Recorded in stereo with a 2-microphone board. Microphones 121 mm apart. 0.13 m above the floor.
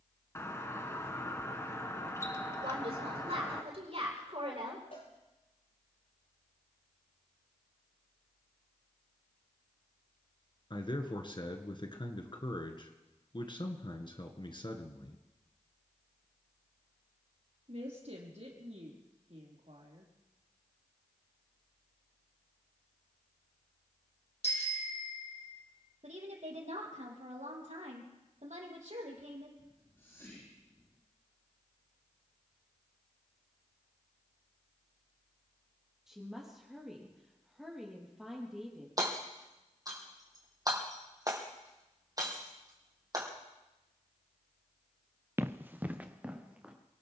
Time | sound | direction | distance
0.3 | a doorbell | 25° left (ahead or behind) | 1.7 m
2.6 | a woman speaking | 55° right (ahead or behind) | 8.5 m
4.9 | a cowbell | 75° left (ahead or behind) | 5.5 m
10.7 | a man speaking | 40° left (ahead or behind) | 1.9 m
17.7 | a woman speaking | 65° right (ahead or behind) | 5 m
24.4 | a bicycle bell | 55° left (ahead or behind) | 3.5 m
26.0 | a woman speaking | 70° right (ahead or behind) | 4 m
29.6 | whispering | 20° left (ahead or behind) | 5 m
36.1 | a woman speaking | 5° right (ahead or behind) | 4 m
39.0 | hammering | 30° right (ahead or behind) | 3.5 m
45.4 | running footsteps | 20° right (ahead or behind) | 0.8 m